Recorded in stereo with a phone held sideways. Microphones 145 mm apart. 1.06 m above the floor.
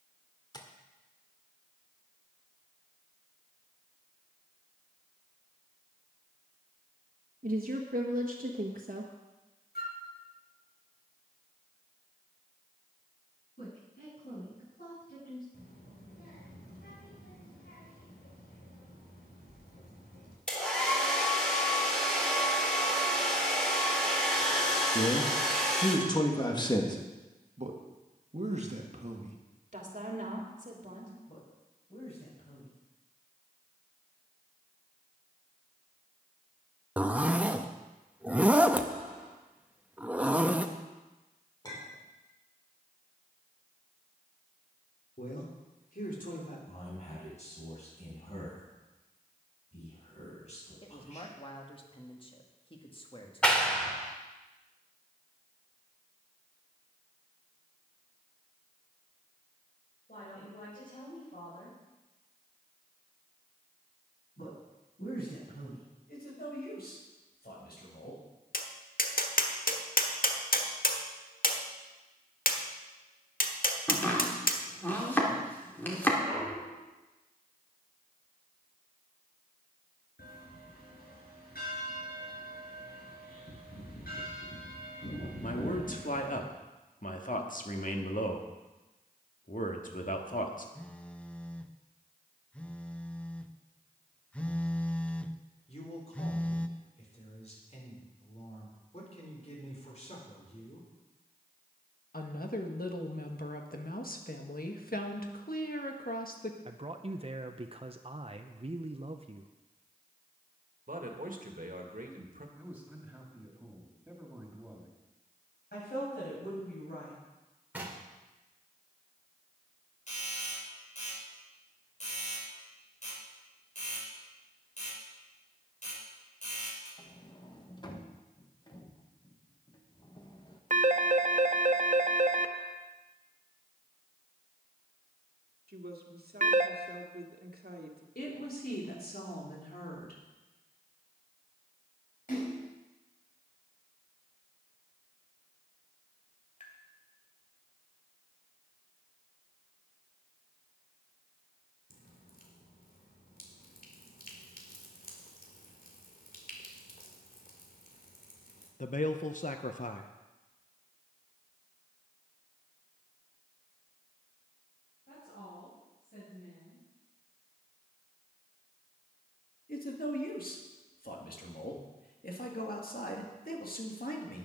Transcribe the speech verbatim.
It is your privilege to think so. Quick, get Chloe a cloth dipped in... Yeah, here's twenty-five cents. But where's that pony? Dost thou know? Said Blunt. But where's that pony? Well, here's twenty-five. I'm had its source in her. Be hers. It was Mark Wilder's penmanship. He could swear to it. Why don't you like to tell me, Father? But where's that pony? It's of no use, thought Mister Mole. My words fly up, my thoughts remain below. Words without thoughts. You will call me if there is any alarm. What can you give me for supper, you? Another little member of the mouse family found clear across the... I brought you there because I really love you. Bud and Oyster Bay are great in prep. I was unhappy at home. Never mind why. I felt that it wouldn't be right. She was beside herself with anxiety. It was he that saw and heard. The baleful sacrifice. It's of no use, thought Mister Mole. If I go outside, they will soon find me.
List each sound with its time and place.
0.5 s tapping: 25° left (ahead or behind), 1.5 m
7.4 s a woman speaking: 60° right (ahead or behind), 1.3 m
9.8 s a flute: 80° left, 1.6 m
13.6 s a woman speaking: 75° left (ahead or behind), 8 m
15.5 s a child speaking: 90° left, 4 m
20.5 s a hair dryer: 5° left (ahead or behind), 3.5 m
24.9 s a man speaking: 25° left (ahead or behind), 1.9 m
27.6 s a man speaking: 45° right (ahead or behind), 1.7 m
29.7 s a woman speaking: 55° right (ahead or behind), 3 m
31.3 s a man speaking: 40° left (ahead or behind), 4.5 m
37.0 s a zipper: 10° right (ahead or behind), 0.7 m
41.6 s a clink: 25° left (ahead or behind), 3 m
45.2 s a man speaking: 60° left (ahead or behind), 3 m
46.7 s a man speaking: 45° left (ahead or behind), 6 m
50.8 s a woman speaking: 35° left (ahead or behind), 1.7 m
53.4 s a clap: 5° left (ahead or behind), 2.5 m
60.1 s a woman speaking: 55° left (ahead or behind), 5.5 m
64.4 s a man speaking: 75° left (ahead or behind), 8 m
66.1 s a man speaking: 85° left, 5.5 m
68.5 s tapping: 65° left (ahead or behind), 1.2 m
73.9 s chopping: 10° left (ahead or behind), 2 m
76.2 s a clunk: 30° left (ahead or behind), 6.5 m
80.2 s a bell: 75° left (ahead or behind), 5 m
85.4 s a man speaking: 60° left (ahead or behind), 1.6 m
90.8 s a phone buzzing: 10° left (ahead or behind), 0.6 m
95.7 s a man speaking: 45° left (ahead or behind), 4 m
102.1 s a woman speaking: 70° left (ahead or behind), 1.5 m
106.7 s a man speaking: 40° right (ahead or behind), 0.6 m
110.9 s a man speaking: 60° right (ahead or behind), 1.7 m
112.6 s a man speaking: 10° right (ahead or behind), 3 m
115.7 s a woman speaking: 80° left, 7 m
117.7 s knocking: 10° right (ahead or behind), 2.5 m
120.1 s a doorbell: 50° left (ahead or behind), 5.5 m
127.0 s a sliding door: 30° left (ahead or behind), 1.2 m
130.7 s a phone ringing: 50° right (ahead or behind), 0.6 m
135.7 s a woman speaking: 80° right, 1.7 m
138.2 s a woman speaking: 75° left (ahead or behind), 3 m
142.3 s a splash: 65° left (ahead or behind), 5 m
146.6 s tapping: 50° left (ahead or behind), 2.5 m
151.9 s dripping: 65° left (ahead or behind), 2 m
158.8 s a man speaking: 55° left (ahead or behind), 0.6 m
165.1 s a woman speaking: 90° left, 5.5 m
169.7 s a man speaking: 70° left (ahead or behind), 2 m